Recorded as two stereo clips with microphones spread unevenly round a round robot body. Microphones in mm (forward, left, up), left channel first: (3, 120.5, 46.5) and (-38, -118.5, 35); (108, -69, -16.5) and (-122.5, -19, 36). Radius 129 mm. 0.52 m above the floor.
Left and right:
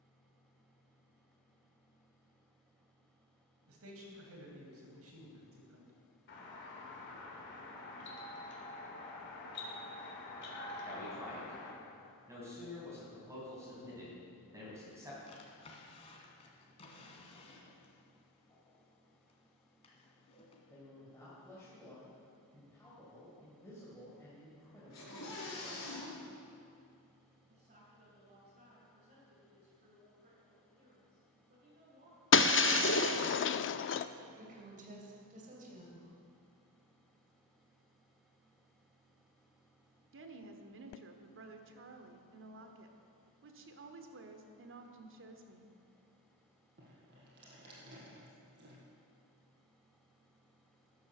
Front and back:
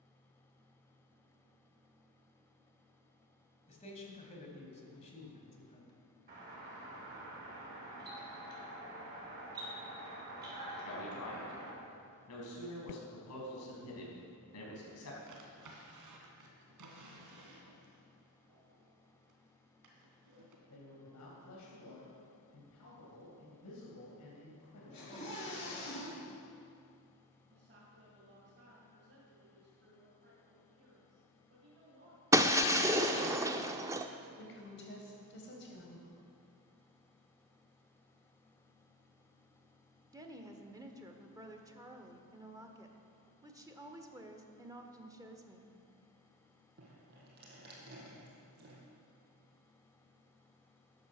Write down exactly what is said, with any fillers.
The station prohibit use of machine guns in London. Rowdy Pike. No sooner was a proposal submitted than it was accepted. They were without flesh or blood, impalpable, invisible, and incredibly large. The socket of the left side presented his frequent frightful appearance, but he no longer. Here Countess de Santiano. Jenny has a miniature of her brother Charlie in a locket, which she always wears and often shows me.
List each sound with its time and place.
3.7 s a man speaking: 70° right, 3 m
6.3 s a doorbell: 115° left, 3 m
10.8 s a man speaking: 20° right, 3.5 m
15.3 s a drawer: 145° left, 2.5 m
20.7 s a man speaking: straight ahead, 3 m
24.9 s a scream: 50° left, 5.5 m
27.5 s a woman speaking: 150° right, 3.5 m
32.3 s breaking glass: 80° left, 0.5 m
34.4 s a woman speaking: 45° right, 3 m
40.1 s a woman speaking: 110° right, 1.4 m
46.8 s dripping: 150° right, 4 m